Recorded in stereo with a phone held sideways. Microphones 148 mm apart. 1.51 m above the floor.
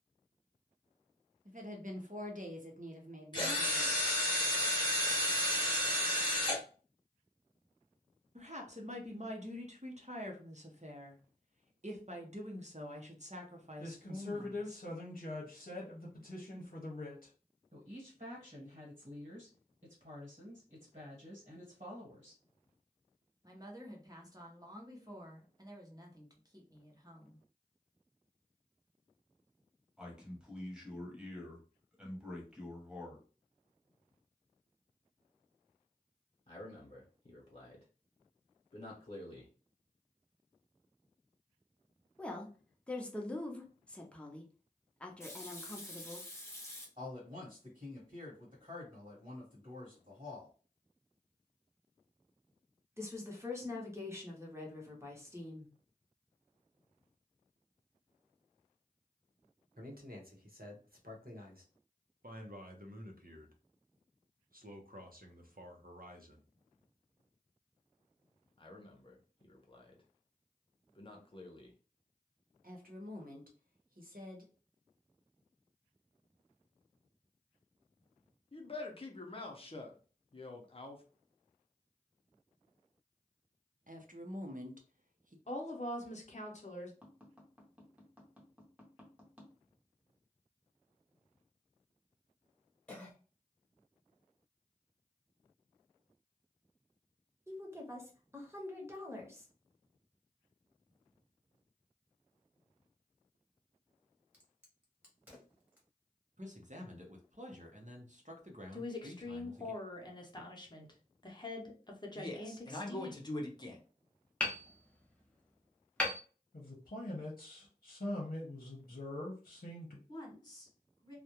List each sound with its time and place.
1.4 s a woman speaking: 60° right (ahead or behind), 0.7 m
3.3 s a drill: 30° left (ahead or behind), 0.8 m
8.3 s a woman speaking: 50° right (ahead or behind), 0.6 m
13.8 s a woman speaking: 65° left (ahead or behind), 0.7 m
17.7 s a woman speaking: 50° right (ahead or behind), 1.3 m
23.4 s a woman speaking: 25° right (ahead or behind), 0.7 m
30.0 s a man speaking: 5° right (ahead or behind), 0.9 m
36.5 s a man speaking: 45° left (ahead or behind), 0.8 m
42.2 s a woman speaking: 10° left (ahead or behind), 0.5 m
45.2 s a running tap: 20° left (ahead or behind), 0.9 m
47.0 s a man speaking: 40° right (ahead or behind), 1.1 m
53.0 s a woman speaking: 15° right (ahead or behind), 0.8 m
59.8 s a man speaking: 80° right, 0.8 m
62.2 s a man speaking: 75° right (ahead or behind), 0.5 m
68.6 s a man speaking: 35° left (ahead or behind), 0.7 m
72.6 s a woman speaking: 75° right (ahead or behind), 0.8 m
78.5 s a man speaking: 40° left (ahead or behind), 0.6 m
83.9 s a woman speaking: 60° right (ahead or behind), 0.5 m
85.5 s a woman speaking: 50° left (ahead or behind), 0.7 m
87.0 s tapping: 10° right (ahead or behind), 0.7 m
92.9 s a cough: 10° left (ahead or behind), 1.0 m
97.5 s a woman speaking: 15° right (ahead or behind), 0.9 m
104.3 s a crack: 10° right (ahead or behind), 1.0 m
106.4 s a man speaking: 55° right (ahead or behind), 0.6 m
108.7 s a woman speaking: 30° left (ahead or behind), 0.7 m
112.2 s a man speaking: 30° left (ahead or behind), 0.6 m
114.4 s hammering: 10° left (ahead or behind), 0.7 m
116.5 s a man speaking: 75° left (ahead or behind), 0.7 m
120.1 s a woman speaking: 30° left (ahead or behind), 1.1 m